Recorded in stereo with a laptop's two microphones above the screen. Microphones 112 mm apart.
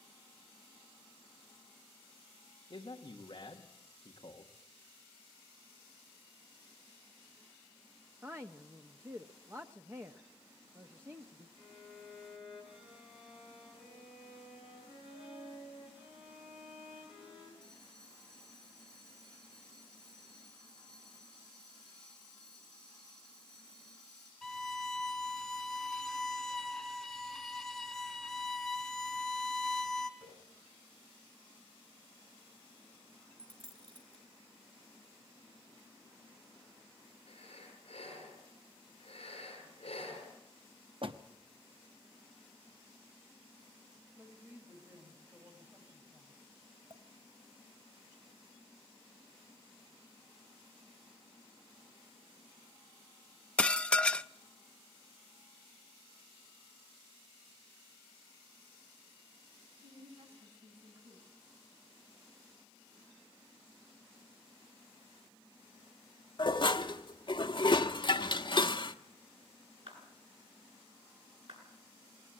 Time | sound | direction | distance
2.7 | a man speaking | 50° left (ahead or behind) | 1.5 m
8.2 | a woman speaking | 25° right (ahead or behind) | 0.9 m
11.6 | a violin | centre (ahead or behind) | 5 m
17.6 | a bell | 5° left (ahead or behind) | 3.5 m
24.4 | a violin | centre (ahead or behind) | 1.5 m
30.2 | a running tap | 10° left (ahead or behind) | 7 m
33.4 | a dropped coin | 50° right (ahead or behind) | 4.5 m
37.3 | breathing | 55° left (ahead or behind) | 8 m
41.0 | a door slam | 55° right (ahead or behind) | 0.8 m
44.1 | a woman speaking | 20° right (ahead or behind) | 5 m
46.9 | a clink | 55° right (ahead or behind) | 4 m
53.6 | dishes clattering | 10° left (ahead or behind) | 0.6 m
59.8 | a woman speaking | 85° right | 8.5 m
66.4 | dishes clattering | 50° left (ahead or behind) | 1.0 m
69.9 | a clap | 70° right (ahead or behind) | 8 m